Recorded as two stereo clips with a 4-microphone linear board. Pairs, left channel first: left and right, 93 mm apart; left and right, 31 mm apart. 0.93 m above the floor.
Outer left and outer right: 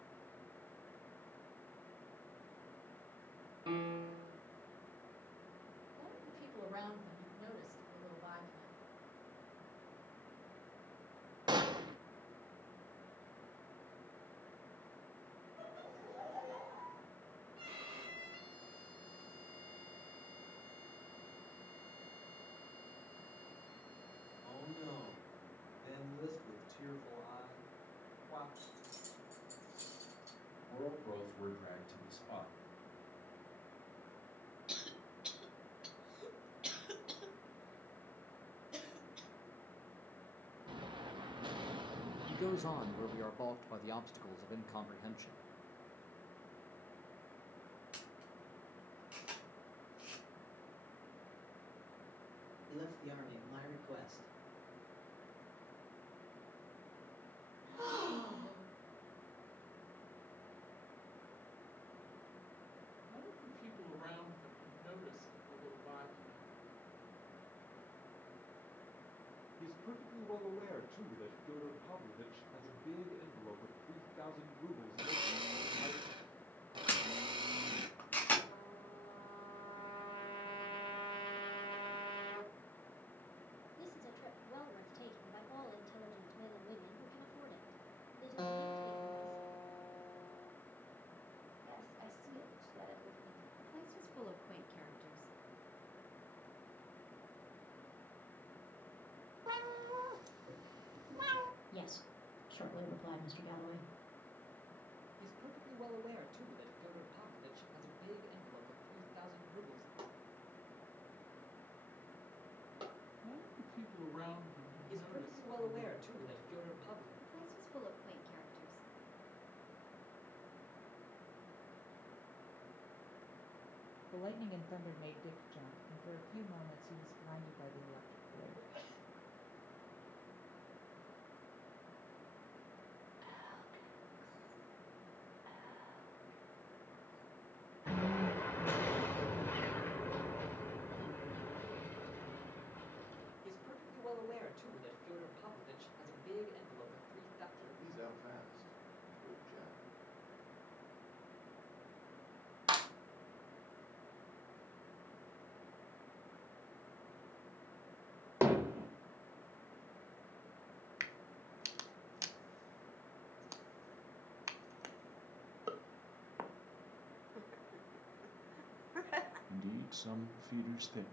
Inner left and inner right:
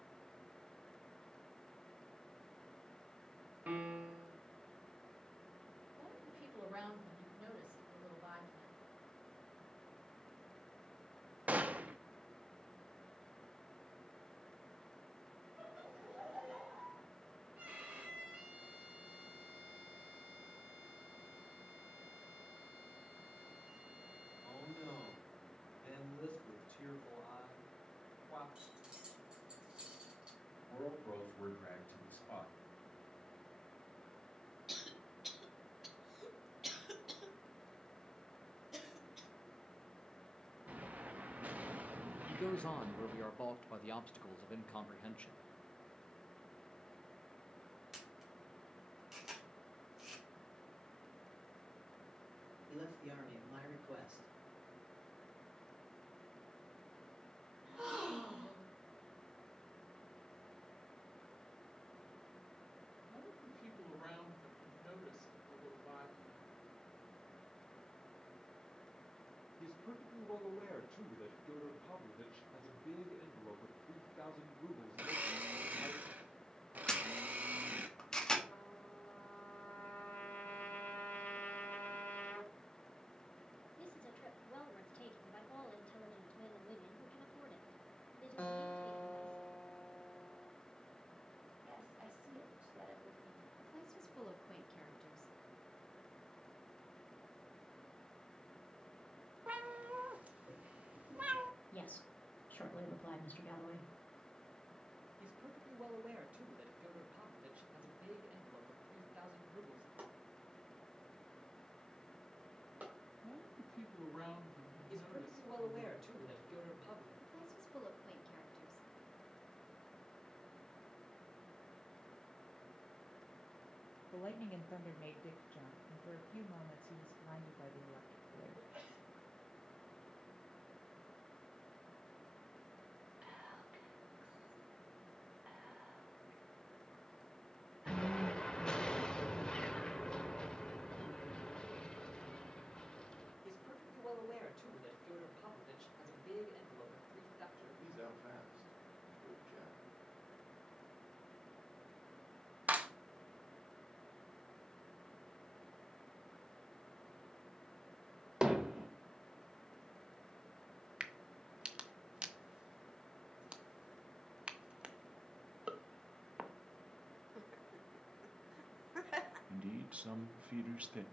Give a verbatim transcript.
the people around me notice the little vibe. Oh no, endless with tearful eye. Wow. Or both were dragged to the spot. He goes on where we are balked by the obstacles of incomprehension. He left the army at my request. None of the people around him noticed the little vibe. He's perfectly well aware, too, that Fyodor Pavlovich has a big envelope with three thousand rubles in it. This is a trip well worth taking by all intelligent men and women who can afford it. Little Yes, I sealed that it would be. The place was full of quaint characters. Yes, shortly replied Mister Gallery. He's perfectly well aware, too, that Fyodor Pavlovich has a big envelope of three thousand rubles. None of the people around him He's perfectly well aware, too, that Fyodor Pavlovich... The place was full of quaint characters. The lightning and thunder made Dick jump, and for a few moments he was blinded by the electric glare. He's perfectly well aware, too, that Fyodor Pavlovich has a big envelope of three thousand... He's out fast, old chap. Indeed, some feeders spit.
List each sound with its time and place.
3.7 s a piano: 65° right (ahead or behind), 1.1 m
6.0 s a woman speaking: 45° right (ahead or behind), 3.5 m
11.5 s a gunshot: 55° right (ahead or behind), 0.6 m
15.6 s laughter: 50° right (ahead or behind), 4 m
17.6 s a violin: 70° right (ahead or behind), 2.5 m
24.4 s a man speaking: 45° left (ahead or behind), 2.5 m
28.6 s keys jangling: 35° right (ahead or behind), 3 m
30.7 s a man speaking: 75° left (ahead or behind), 1.9 m
34.7 s a cough: 10° right (ahead or behind), 1.5 m
40.7 s an explosion: 65° right (ahead or behind), 0.7 m
42.3 s a man speaking: 40° left (ahead or behind), 0.6 m
47.9 s a camera shutter: 15° right (ahead or behind), 2 m
52.7 s a man speaking: 50° right (ahead or behind), 4 m
57.6 s a gasp: 35° right (ahead or behind), 3.5 m
63.1 s a woman speaking: 5° left (ahead or behind), 4 m
69.6 s a man speaking: 15° left (ahead or behind), 1.2 m
74.9 s a blender: 65° right (ahead or behind), 0.9 m
76.9 s a camera shutter: 20° left (ahead or behind), 1.3 m
78.5 s a trumpet: 80° left, 1.8 m
83.8 s a woman speaking: 45° left (ahead or behind), 1.1 m
88.4 s a guitar: 55° left (ahead or behind), 1.7 m
91.6 s a woman speaking: 45° right (ahead or behind), 2.5 m
93.6 s a woman speaking: 15° left (ahead or behind), 1.1 m
99.5 s a cat meowing: 50° right (ahead or behind), 0.7 m
101.7 s a woman speaking: 65° left (ahead or behind), 1.7 m
105.2 s a man speaking: 50° right (ahead or behind), 1.4 m
110.0 s chopping: 65° right (ahead or behind), 2.5 m
113.2 s a woman speaking: 10° left (ahead or behind), 4.5 m
114.9 s a man speaking: 5° left (ahead or behind), 3 m
117.2 s a woman speaking: 15° left (ahead or behind), 1.9 m
124.1 s a woman speaking: 50° left (ahead or behind), 0.6 m
128.6 s a sneeze: 55° right (ahead or behind), 3 m
133.2 s whispering: 50° right (ahead or behind), 4.5 m
137.8 s an explosion: 25° left (ahead or behind), 0.8 m
143.4 s a man speaking: 5° left (ahead or behind), 3.5 m
147.6 s a man speaking: 45° right (ahead or behind), 3.5 m
152.7 s a clap: 65° right (ahead or behind), 0.8 m
158.4 s hammering: 30° right (ahead or behind), 1.1 m
161.0 s a crack: 35° right (ahead or behind), 0.7 m
167.3 s laughter: 20° right (ahead or behind), 0.8 m
169.5 s a man speaking: 45° right (ahead or behind), 0.6 m